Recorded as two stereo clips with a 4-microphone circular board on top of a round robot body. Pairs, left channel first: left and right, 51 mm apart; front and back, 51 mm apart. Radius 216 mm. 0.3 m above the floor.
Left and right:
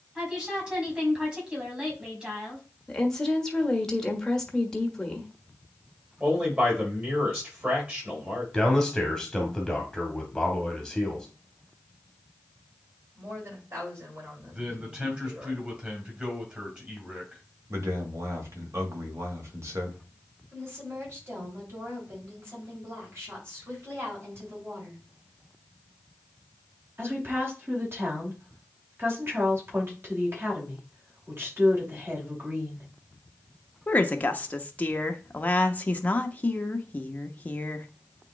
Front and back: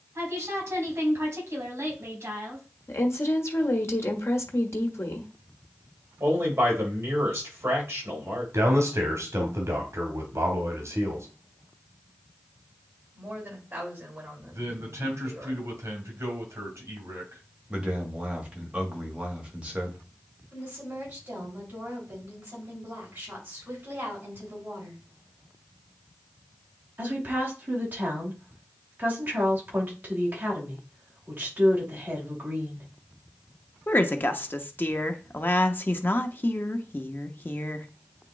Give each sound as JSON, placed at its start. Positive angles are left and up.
{"t": 0.1, "sound": "a woman speaking", "azimuth_deg": -155, "distance_m": 4.0}
{"t": 2.9, "sound": "a woman speaking", "azimuth_deg": 15, "distance_m": 1.5}
{"t": 6.2, "sound": "a man speaking", "azimuth_deg": -145, "distance_m": 4.0}
{"t": 8.5, "sound": "a man speaking", "azimuth_deg": -175, "distance_m": 1.7}
{"t": 13.2, "sound": "a woman speaking", "azimuth_deg": -125, "distance_m": 3.5}
{"t": 14.5, "sound": "a man speaking", "azimuth_deg": -155, "distance_m": 3.0}
{"t": 17.7, "sound": "a man speaking", "azimuth_deg": -115, "distance_m": 2.5}
{"t": 20.5, "sound": "a woman speaking", "azimuth_deg": -130, "distance_m": 4.5}
{"t": 27.0, "sound": "a woman speaking", "azimuth_deg": -130, "distance_m": 3.0}
{"t": 33.9, "sound": "a woman speaking", "azimuth_deg": 35, "distance_m": 1.2}